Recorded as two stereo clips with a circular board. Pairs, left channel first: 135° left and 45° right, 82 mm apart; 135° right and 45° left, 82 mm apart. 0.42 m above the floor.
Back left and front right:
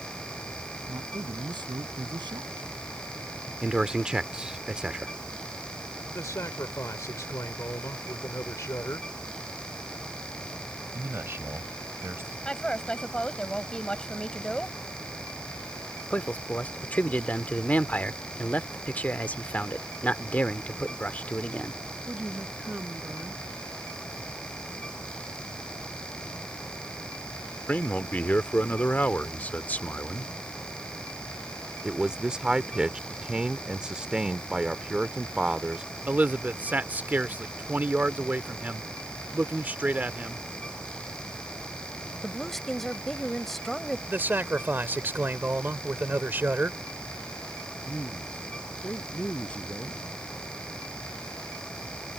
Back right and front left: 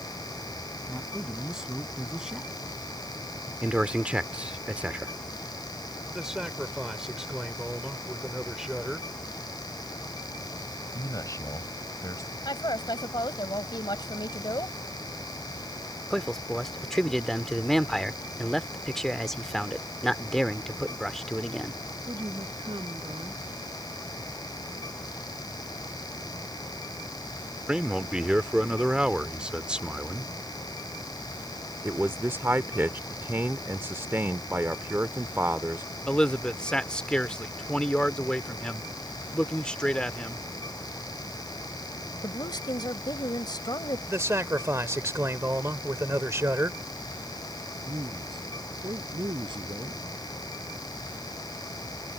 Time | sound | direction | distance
0.9 | a man speaking | 40° right | ?
3.6 | a man speaking | 5° left | ?
6.1 | a man speaking | 120° left | ?
10.9 | a man speaking | 100° right | ?
12.4 | a woman speaking | 145° right | ?
16.1 | a man speaking | 145° left | ?
22.1 | a woman speaking | 30° left | ?
27.7 | a man speaking | 105° left | ?
31.8 | a man speaking | 20° left | ?
36.1 | a man speaking | 75° right | ?
42.2 | a woman speaking | 140° right | ?
44.1 | a man speaking | 10° left | ?
47.8 | a man speaking | 60° left | ?